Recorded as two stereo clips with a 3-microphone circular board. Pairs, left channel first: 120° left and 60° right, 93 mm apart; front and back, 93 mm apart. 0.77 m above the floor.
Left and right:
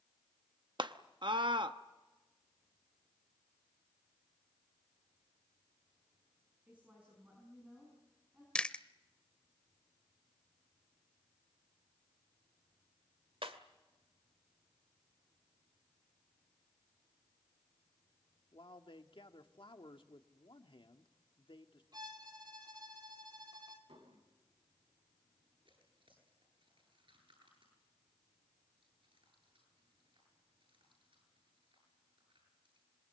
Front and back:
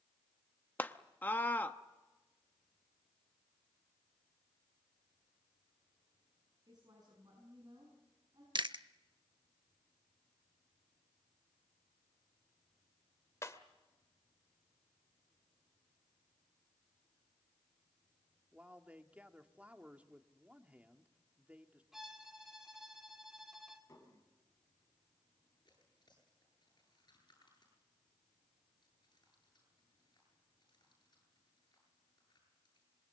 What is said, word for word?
Ah! A slice of mutton, you know? While they gather flowers with one hand, they just...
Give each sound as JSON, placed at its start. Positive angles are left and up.
{"t": 0.8, "sound": "a scream", "azimuth_deg": -70, "distance_m": 0.7}
{"t": 6.7, "sound": "a woman speaking", "azimuth_deg": -135, "distance_m": 6.5}
{"t": 8.6, "sound": "chewing", "azimuth_deg": -160, "distance_m": 0.7}
{"t": 13.4, "sound": "breaking glass", "azimuth_deg": -60, "distance_m": 1.7}
{"t": 18.5, "sound": "a man speaking", "azimuth_deg": 105, "distance_m": 1.6}
{"t": 21.9, "sound": "a violin", "azimuth_deg": -95, "distance_m": 2.5}
{"t": 23.9, "sound": "dishes clattering", "azimuth_deg": -55, "distance_m": 4.0}
{"t": 25.6, "sound": "tearing paper", "azimuth_deg": -40, "distance_m": 10.0}